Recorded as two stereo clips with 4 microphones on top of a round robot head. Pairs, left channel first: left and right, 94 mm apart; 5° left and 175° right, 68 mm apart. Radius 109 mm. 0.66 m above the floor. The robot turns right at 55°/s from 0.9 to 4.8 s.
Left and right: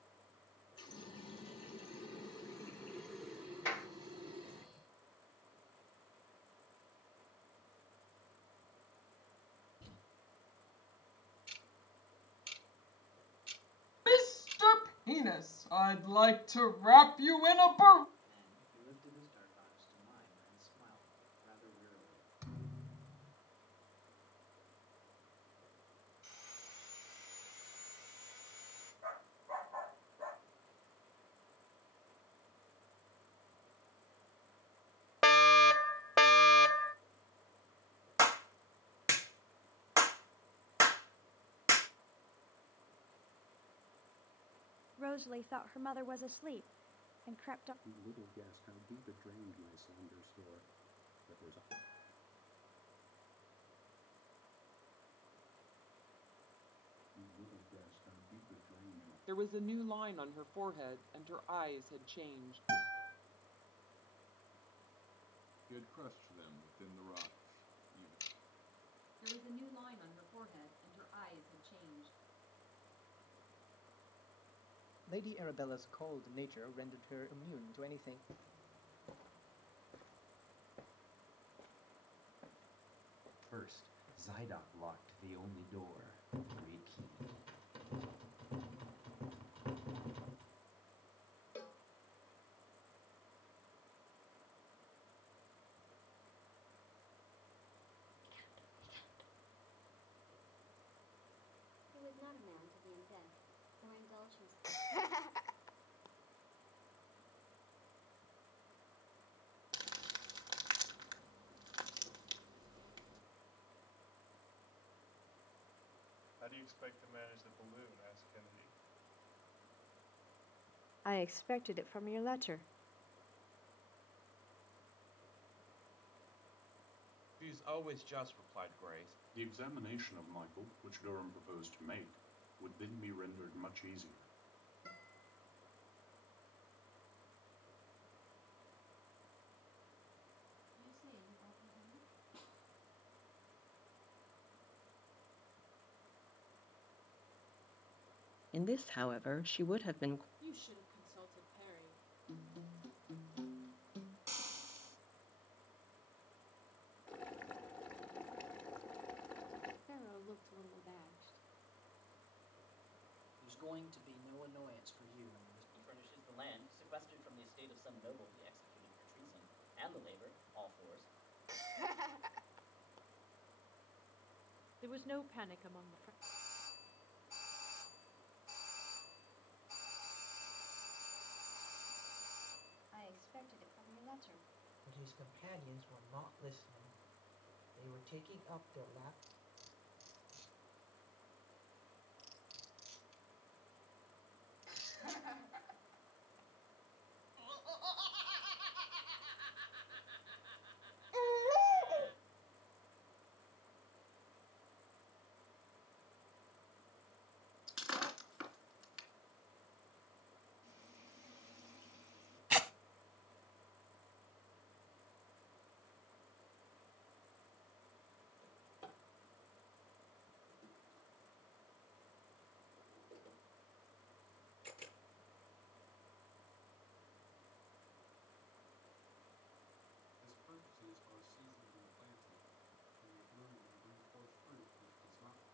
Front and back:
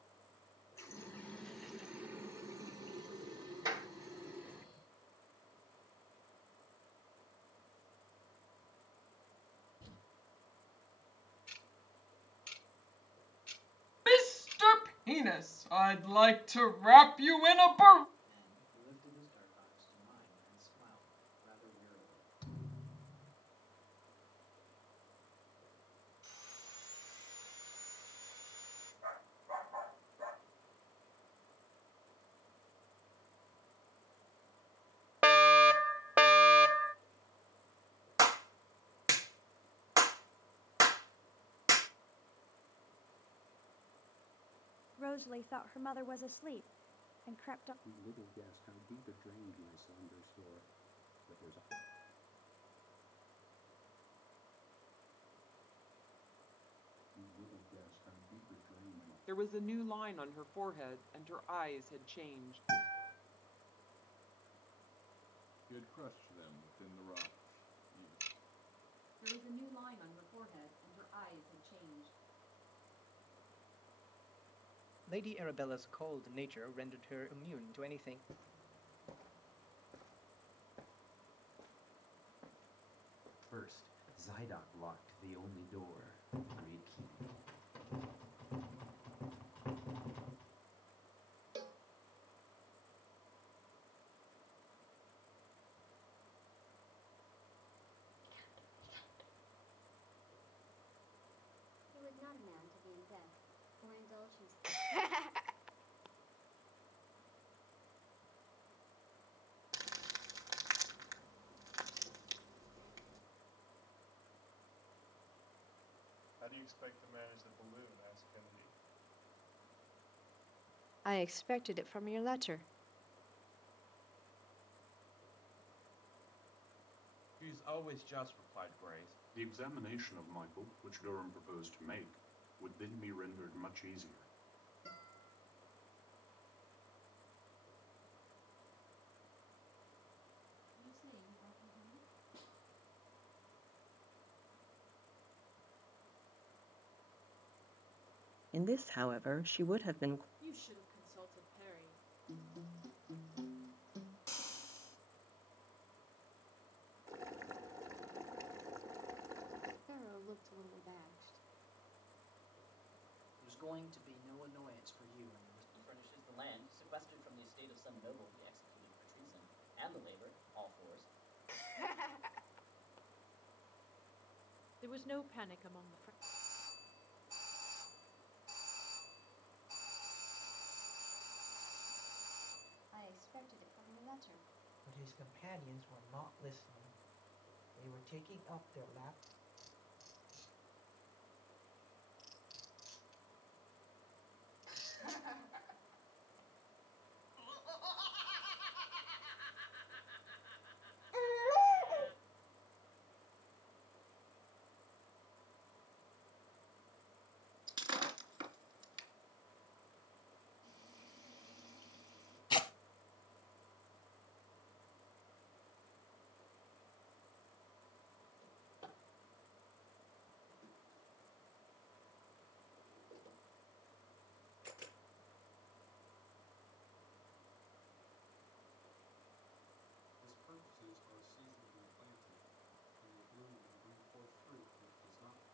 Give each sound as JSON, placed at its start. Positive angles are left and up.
{"t": 0.8, "sound": "a running tap", "azimuth_deg": 55, "distance_m": 2.0}
{"t": 3.6, "sound": "a clap", "azimuth_deg": 160, "distance_m": 8.0}
{"t": 9.8, "sound": "crumpling", "azimuth_deg": -140, "distance_m": 6.5}
{"t": 11.5, "sound": "ticking", "azimuth_deg": -75, "distance_m": 1.7}
{"t": 14.1, "sound": "a shout", "azimuth_deg": 95, "distance_m": 1.1}
{"t": 18.3, "sound": "a man speaking", "azimuth_deg": -135, "distance_m": 8.0}
{"t": 22.4, "sound": "a thud", "azimuth_deg": -35, "distance_m": 0.8}
{"t": 26.2, "sound": "sawing", "azimuth_deg": -140, "distance_m": 6.0}
{"t": 29.0, "sound": "a dog barking", "azimuth_deg": -140, "distance_m": 8.0}
{"t": 35.2, "sound": "a fire alarm", "azimuth_deg": 175, "distance_m": 1.4}
{"t": 38.2, "sound": "a clap", "azimuth_deg": -145, "distance_m": 1.8}
{"t": 45.0, "sound": "a woman speaking", "azimuth_deg": -30, "distance_m": 0.5}
{"t": 47.8, "sound": "a man speaking", "azimuth_deg": -40, "distance_m": 1.9}
{"t": 51.7, "sound": "a guitar", "azimuth_deg": -80, "distance_m": 2.5}
{"t": 57.1, "sound": "a man speaking", "azimuth_deg": -125, "distance_m": 5.5}
{"t": 59.3, "sound": "a woman speaking", "azimuth_deg": -70, "distance_m": 0.9}
{"t": 62.7, "sound": "a guitar", "azimuth_deg": -60, "distance_m": 3.5}
{"t": 65.7, "sound": "a man speaking", "azimuth_deg": -40, "distance_m": 1.6}
{"t": 67.2, "sound": "ticking", "azimuth_deg": 140, "distance_m": 1.4}
{"t": 69.2, "sound": "a woman speaking", "azimuth_deg": -120, "distance_m": 7.5}
{"t": 75.1, "sound": "a man speaking", "azimuth_deg": 100, "distance_m": 0.9}
{"t": 78.3, "sound": "footsteps", "azimuth_deg": -135, "distance_m": 0.9}
{"t": 83.5, "sound": "a man speaking", "azimuth_deg": -55, "distance_m": 2.5}
{"t": 86.3, "sound": "a rattle", "azimuth_deg": -70, "distance_m": 2.5}
{"t": 91.5, "sound": "a cowbell", "azimuth_deg": 160, "distance_m": 0.6}
{"t": 98.2, "sound": "whispering", "azimuth_deg": -140, "distance_m": 4.0}
{"t": 101.9, "sound": "a woman speaking", "azimuth_deg": -120, "distance_m": 3.0}
{"t": 104.6, "sound": "laughter", "azimuth_deg": 110, "distance_m": 0.7}
{"t": 109.7, "sound": "crumpling", "azimuth_deg": -135, "distance_m": 1.2}
{"t": 116.4, "sound": "a man speaking", "azimuth_deg": -135, "distance_m": 3.5}
{"t": 121.0, "sound": "a woman speaking", "azimuth_deg": 90, "distance_m": 0.6}
{"t": 127.4, "sound": "a woman speaking", "azimuth_deg": -55, "distance_m": 1.4}
{"t": 129.3, "sound": "a man speaking", "azimuth_deg": -105, "distance_m": 3.0}
{"t": 134.8, "sound": "a guitar", "azimuth_deg": -120, "distance_m": 8.5}
{"t": 140.8, "sound": "a woman speaking", "azimuth_deg": -145, "distance_m": 7.5}
{"t": 142.3, "sound": "a snare drum", "azimuth_deg": -120, "distance_m": 8.5}
{"t": 148.5, "sound": "a woman speaking", "azimuth_deg": 155, "distance_m": 0.6}
{"t": 150.4, "sound": "a woman speaking", "azimuth_deg": -120, "distance_m": 1.7}
{"t": 152.3, "sound": "a guitar", "azimuth_deg": -130, "distance_m": 4.0}
{"t": 154.3, "sound": "frying", "azimuth_deg": -40, "distance_m": 1.7}
{"t": 157.1, "sound": "boiling", "azimuth_deg": 160, "distance_m": 1.4}
{"t": 159.9, "sound": "a woman speaking", "azimuth_deg": 155, "distance_m": 1.2}
{"t": 163.4, "sound": "a man speaking", "azimuth_deg": -100, "distance_m": 3.0}
{"t": 165.7, "sound": "a man speaking", "azimuth_deg": -160, "distance_m": 3.0}
{"t": 171.5, "sound": "laughter", "azimuth_deg": -50, "distance_m": 0.8}
{"t": 174.8, "sound": "a woman speaking", "azimuth_deg": -45, "distance_m": 0.8}
{"t": 176.2, "sound": "a doorbell", "azimuth_deg": -150, "distance_m": 5.5}
{"t": 182.9, "sound": "a woman speaking", "azimuth_deg": -165, "distance_m": 2.5}
{"t": 184.8, "sound": "a woman speaking", "azimuth_deg": -70, "distance_m": 3.0}
{"t": 189.2, "sound": "cutlery clinking", "azimuth_deg": -95, "distance_m": 3.5}
{"t": 194.7, "sound": "laughter", "azimuth_deg": -140, "distance_m": 5.0}
{"t": 197.4, "sound": "laughter", "azimuth_deg": -60, "distance_m": 3.5}
{"t": 201.1, "sound": "a baby crying", "azimuth_deg": -45, "distance_m": 3.0}
{"t": 207.7, "sound": "breaking glass", "azimuth_deg": -170, "distance_m": 2.5}
{"t": 210.6, "sound": "frying", "azimuth_deg": -155, "distance_m": 6.5}
{"t": 212.5, "sound": "tearing paper", "azimuth_deg": -15, "distance_m": 0.8}
{"t": 218.4, "sound": "a drawer", "azimuth_deg": -140, "distance_m": 6.5}
{"t": 224.6, "sound": "a camera shutter", "azimuth_deg": -110, "distance_m": 5.0}
{"t": 230.2, "sound": "a man speaking", "azimuth_deg": -140, "distance_m": 6.5}